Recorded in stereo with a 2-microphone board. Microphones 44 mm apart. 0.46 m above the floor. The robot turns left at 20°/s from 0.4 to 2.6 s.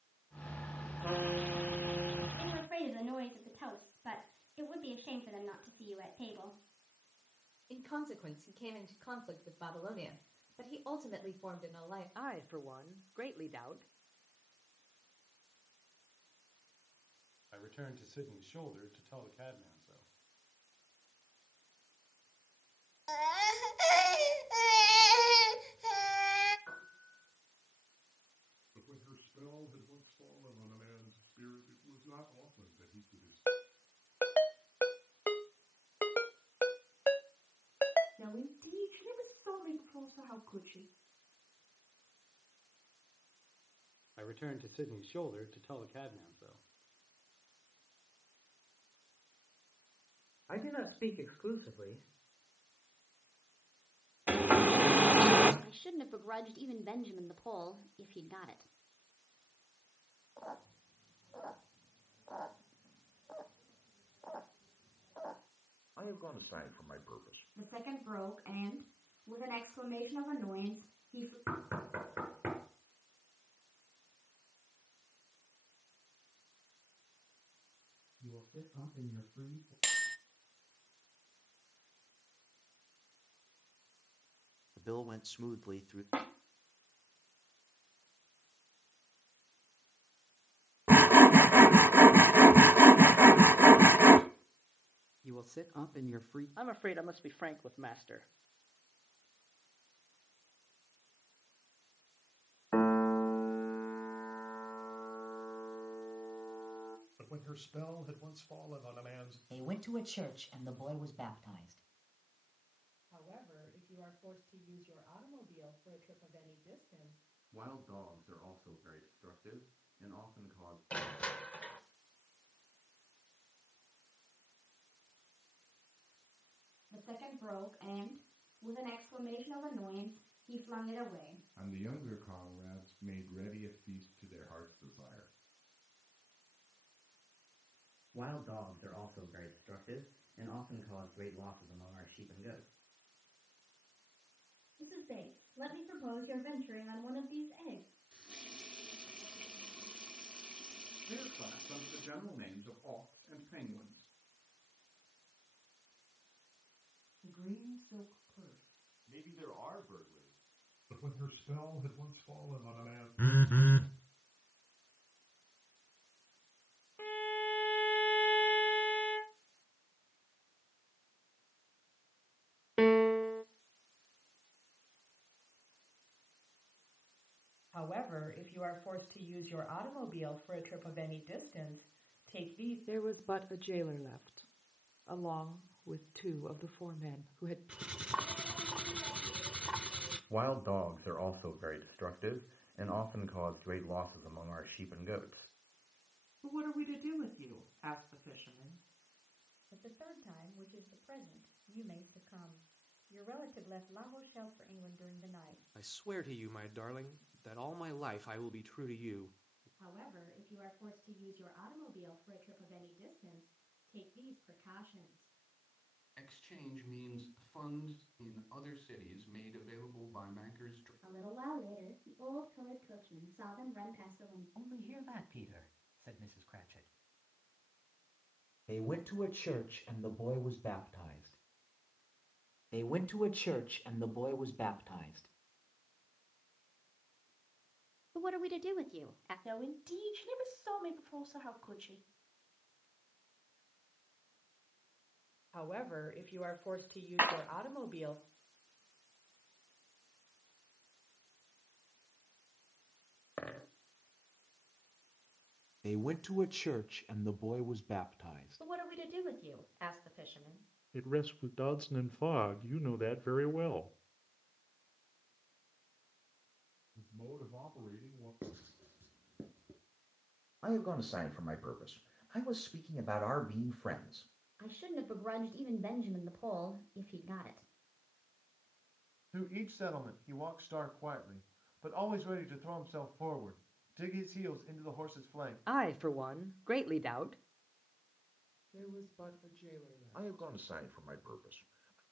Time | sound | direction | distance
1.0 | a trumpet | 10° left (ahead or behind) | 2 m
2.4 | a woman speaking | 35° right (ahead or behind) | 2.5 m
7.7 | a woman speaking | 10° left (ahead or behind) | 1.7 m
12.2 | a man speaking | 35° right (ahead or behind) | 0.9 m
17.5 | a man speaking | 20° right (ahead or behind) | 2.5 m
23.1 | a baby crying | 10° left (ahead or behind) | 0.6 m
26.7 | a piano | 15° left (ahead or behind) | 4 m
28.8 | a man speaking | 75° right (ahead or behind) | 6.5 m
33.5 | a ringtone | 40° left (ahead or behind) | 0.8 m
38.2 | a woman speaking | 75° right (ahead or behind) | 5.5 m
44.2 | a man speaking | 30° left (ahead or behind) | 1.2 m
50.5 | a man speaking | 45° left (ahead or behind) | 1.7 m
54.3 | a hair dryer | 35° right (ahead or behind) | 1.0 m
55.6 | a woman speaking | 20° left (ahead or behind) | 1.0 m
60.4 | a squeak | 20° left (ahead or behind) | 1.9 m
66.0 | a man speaking | 55° left (ahead or behind) | 1.5 m
67.6 | a woman speaking | 70° right (ahead or behind) | 5 m
71.5 | knocking | 60° right (ahead or behind) | 6.5 m
78.2 | a man speaking | 60° right (ahead or behind) | 7 m
79.8 | a bell | 10° left (ahead or behind) | 0.6 m
84.8 | a man speaking | 10° right (ahead or behind) | 0.8 m
86.1 | tapping | 75° right (ahead or behind) | 5 m
90.9 | sawing | 65° right (ahead or behind) | 0.6 m
95.2 | a man speaking | centre (ahead or behind) | 0.7 m
96.6 | a man speaking | 25° right (ahead or behind) | 0.8 m
102.7 | a piano | 45° left (ahead or behind) | 1.2 m
107.2 | a man speaking | 5° left (ahead or behind) | 2.5 m
109.5 | a man speaking | centre (ahead or behind) | 3 m
113.1 | a woman speaking | 85° right | 8.5 m
117.5 | a man speaking | 60° right (ahead or behind) | 5 m
120.9 | crushing | 30° left (ahead or behind) | 1.4 m
126.9 | a woman speaking | 45° right (ahead or behind) | 4 m
131.6 | a man speaking | 45° right (ahead or behind) | 3.5 m
138.1 | a man speaking | 85° right | 6 m
144.8 | a woman speaking | 75° right (ahead or behind) | 9 m
148.1 | a running tap | 25° right (ahead or behind) | 1.2 m
151.1 | a man speaking | 75° right (ahead or behind) | 6.5 m
157.2 | a woman speaking | 75° right (ahead or behind) | 3 m
159.1 | a man speaking | 60° right (ahead or behind) | 4.5 m
160.9 | a man speaking | 70° right (ahead or behind) | 9.5 m
163.2 | a phone buzzing | 45° left (ahead or behind) | 0.9 m
167.0 | a violin | 40° left (ahead or behind) | 0.5 m
172.8 | a piano | 15° right (ahead or behind) | 0.5 m
177.7 | a woman speaking | 40° left (ahead or behind) | 3 m
182.9 | a woman speaking | 30° left (ahead or behind) | 1.0 m
187.7 | cutlery clinking | 25° right (ahead or behind) | 0.7 m
190.3 | a man speaking | 60° right (ahead or behind) | 1.7 m
196.4 | a woman speaking | 80° right | 4 m
199.7 | a woman speaking | 50° right (ahead or behind) | 2.5 m
205.8 | a man speaking | 15° left (ahead or behind) | 0.8 m
209.8 | a woman speaking | 65° right (ahead or behind) | 6 m
216.2 | a man speaking | 20° left (ahead or behind) | 3.5 m
221.0 | a woman speaking | 65° right (ahead or behind) | 8 m
224.6 | a man speaking | 55° right (ahead or behind) | 2 m
228.7 | a man speaking | 60° left (ahead or behind) | 1.7 m
232.7 | a man speaking | 40° left (ahead or behind) | 1.5 m
238.2 | a woman speaking | 15° right (ahead or behind) | 1.1 m
239.4 | a woman speaking | 20° right (ahead or behind) | 2.5 m
245.5 | a woman speaking | 30° left (ahead or behind) | 2 m
247.2 | a clap | 65° right (ahead or behind) | 3.5 m
253.4 | a dropped coin | 35° left (ahead or behind) | 0.8 m
255.8 | a man speaking | 5° right (ahead or behind) | 0.7 m
258.6 | a woman speaking | 50° right (ahead or behind) | 2.5 m
260.9 | a man speaking | 25° left (ahead or behind) | 0.9 m
266.9 | a man speaking | 85° right | 7 m
268.4 | writing | 60° right (ahead or behind) | 2 m
270.6 | a man speaking | 5° right (ahead or behind) | 1.5 m
274.6 | a woman speaking | 60° right (ahead or behind) | 1.6 m
279.3 | a man speaking | 65° right (ahead or behind) | 2.5 m
285.7 | a man speaking | 20° right (ahead or behind) | 0.8 m
288.7 | a woman speaking | 20° left (ahead or behind) | 2 m
290.1 | a man speaking | 45° right (ahead or behind) | 1.5 m